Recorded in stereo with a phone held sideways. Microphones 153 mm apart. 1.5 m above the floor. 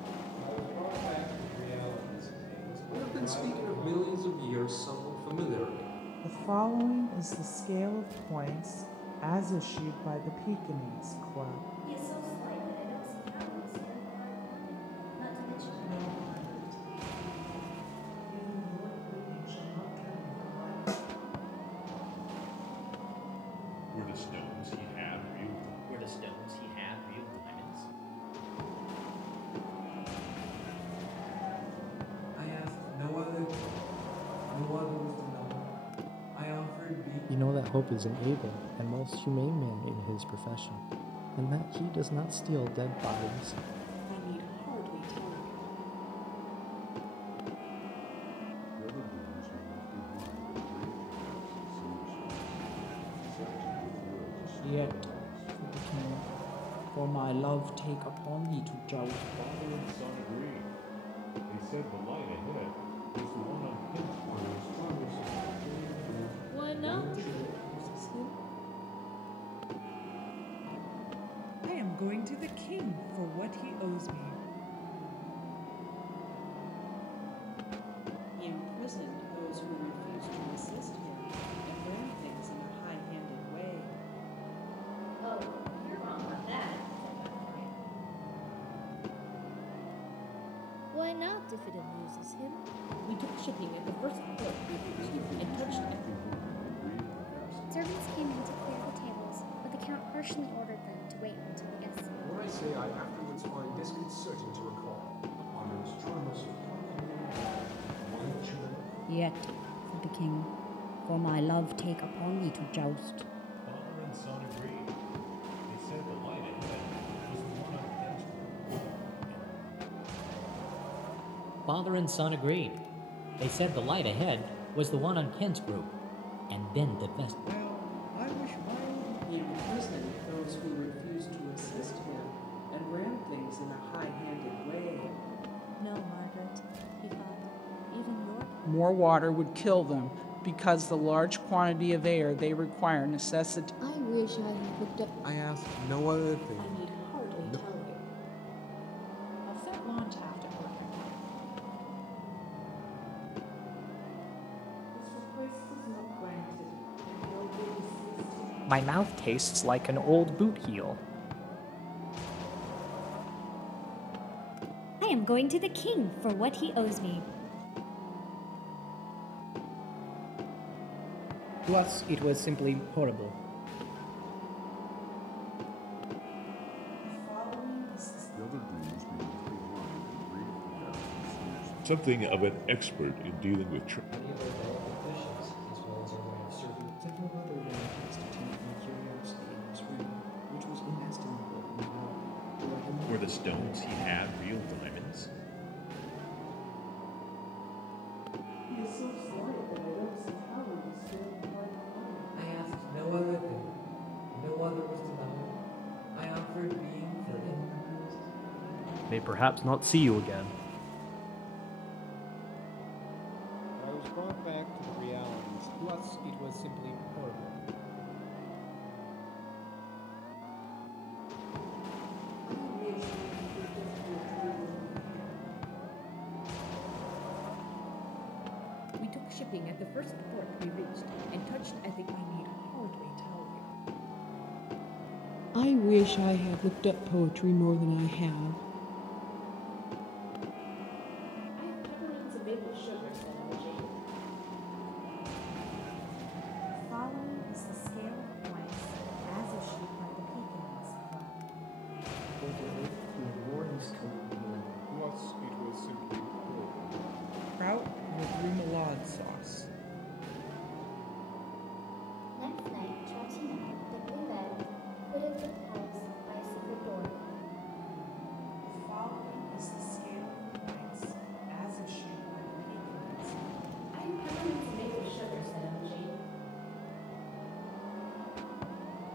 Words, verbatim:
We have been speaking of millions of years somewhat familiarly. The following is the scale of points as issued by the Pekingese Club. He is so slight that I don't see how he's here. Not to mention Were the stones he had real? Were the stones he had real diamonds? I asked no other, no other was to know. I offered me. You know that Hope is an able and most humane man in his profession, and that he does not steal dead bodies. I need hardly tell you. The other bones are left behind at great Yet, for my love take upon thee to joust. Father and son agreed. They said the light ahead was the one on Pinchfire's Congress. Why not? I am going to the king for what he owes me. He imprisoned those who refused to assist him and learned things in a high-handed way. Oh, you're wrong about that, said my friend. Why not, if it amuses him? We took shipping at the first port and touched it. Servants came in to clear the tables, but the Count harshly ordered them to wait until the guests left. What I say I afterwards find disconcerting to recall. Upon those charmers of one children. Yet, said the king, for my love take upon thee to joust. Father and son agreed. They said the light ahead was the one on Kent's. Father and son agreed. They said the light ahead was the one on Kent's group, and then divested. Well, I wish my he imprisoned those who refused to assist him and ran things in a high-handed way. No, Margaret, he thought, even your... More water would kill them because the large quantity of air they require necessitates... I wish I had looked up... I ask no other thing. I need hardly no. tell you. I'll set Montaft at work. This request is not granted, and no good is... My mouth tastes like an old boot heel. I am going to the king for what he owes me. To us, it was simply horrible. Something of an expert in dealing with tra- Many of our delicate dishes, as well as our way of serving several other arrangements to tend my curiosity in this room, which was inestimable in value. Were the stones he had real diamonds? He is so slight that I don't see how he was still quite alive. I asked no other thing. No other was denied. I offered being for him. May perhaps not see you again. Back to the realities. To us, it was simply horrible. We took shipping at the first port we reached and touched at the... I need hardly tell you. I wish I had looked up poetry more than I have. I have peppermints and maple sugar, said Emma. Following is the scale of points as issued by the Pekingese Club. To us, it was simply horrible. Kraut with remoulade sauce. Next night, Chatina, the blue bed, put into the palace by a secret door. Following is the scale of points as issued by the Pekingese Club. I am peppermints and maple sugar, said Emma Jane.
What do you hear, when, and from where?
0.4 s a man speaking: 80° left, 8 m
2.9 s a man speaking: 30° right (ahead or behind), 5 m
6.2 s a woman speaking: 20° right (ahead or behind), 0.8 m
11.8 s a woman speaking: 75° left (ahead or behind), 9 m
15.8 s a woman speaking: 20° right (ahead or behind), 7.5 m
20.9 s a snare drum: 20° left (ahead or behind), 2.5 m
23.9 s a man speaking: 70° left (ahead or behind), 3.5 m
25.9 s a man speaking: 70° right (ahead or behind), 2.5 m
32.4 s a man speaking: 20° right (ahead or behind), 9 m
37.3 s a man speaking: 30° right (ahead or behind), 0.6 m
44.1 s a woman speaking: 55° left (ahead or behind), 3 m
48.8 s a man speaking: 15° right (ahead or behind), 3.5 m
54.6 s a woman speaking: 40° left (ahead or behind), 1.6 m
59.4 s a man speaking: 50° right (ahead or behind), 1.8 m
64.3 s a man speaking: 85° left, 3.5 m
66.5 s a woman speaking: 40° left (ahead or behind), 2.5 m
71.7 s a woman speaking: 75° right (ahead or behind), 1.2 m
78.4 s a woman speaking: 40° left (ahead or behind), 2.5 m
85.2 s a woman speaking: 50° right (ahead or behind), 7 m
90.9 s a woman speaking: 55° right (ahead or behind), 0.6 m
93.1 s a woman speaking: 35° left (ahead or behind), 2.5 m
95.0 s a man speaking: 75° left (ahead or behind), 4 m
97.7 s a woman speaking: 70° left (ahead or behind), 1.0 m
102.2 s a man speaking: 25° right (ahead or behind), 6 m
105.5 s a man speaking: 35° right (ahead or behind), 9 m
109.1 s a woman speaking: 65° left (ahead or behind), 0.8 m
113.7 s a man speaking: 60° right (ahead or behind), 7 m
118.6 s a whoosh: 75° right (ahead or behind), 4.5 m
121.7 s a man speaking: 40° right (ahead or behind), 1.2 m
127.4 s a man speaking: 85° left, 2 m
129.3 s a woman speaking: 30° left (ahead or behind), 3.5 m
135.8 s a woman speaking: 30° left (ahead or behind), 0.7 m
138.7 s a woman speaking: 5° left (ahead or behind), 0.6 m
143.8 s a woman speaking: 25° left (ahead or behind), 1.6 m
145.2 s a man speaking: 25° left (ahead or behind), 0.9 m
146.6 s a woman speaking: 35° left (ahead or behind), 5 m
149.5 s a woman speaking: 35° left (ahead or behind), 2.5 m
154.9 s a woman speaking: 35° left (ahead or behind), 4 m
158.7 s a man speaking: centre (ahead or behind), 0.5 m
165.0 s a woman speaking: 50° left (ahead or behind), 0.8 m
171.7 s a man speaking: 60° right (ahead or behind), 0.9 m
177.0 s a woman speaking: 40° left (ahead or behind), 8 m
178.3 s a man speaking: 20° right (ahead or behind), 1.2 m
181.8 s a man speaking: 60° right (ahead or behind), 0.8 m
184.1 s a man speaking: 85° left, 5 m
187.0 s a man speaking: 50° right (ahead or behind), 2.5 m
193.1 s a man speaking: 75° left (ahead or behind), 1.7 m
198.7 s a woman speaking: 90° left, 3.5 m
202.3 s a man speaking: 85° right, 5.5 m
207.2 s a woman speaking: 75° left (ahead or behind), 9.5 m
209.1 s a man speaking: 10° left (ahead or behind), 0.7 m
213.8 s a man speaking: 50° left (ahead or behind), 0.8 m
215.8 s a man speaking: 45° right (ahead or behind), 1.3 m
222.5 s a woman speaking: 20° right (ahead or behind), 4.5 m
229.0 s a woman speaking: 90° left, 1.6 m
232.1 s a woman speaking: 65° left (ahead or behind), 2 m
235.5 s a woman speaking: 45° left (ahead or behind), 0.6 m
241.6 s a woman speaking: 65° left (ahead or behind), 5.5 m
246.7 s a woman speaking: 15° right (ahead or behind), 1.5 m
252.4 s a man speaking: 10° right (ahead or behind), 3 m
254.9 s a man speaking: 75° right (ahead or behind), 2 m
257.6 s a woman speaking: 90° right, 1.0 m
262.4 s a woman speaking: 25° right (ahead or behind), 7 m
268.6 s a woman speaking: 70° right (ahead or behind), 7.5 m
273.9 s a woman speaking: 10° left (ahead or behind), 9.5 m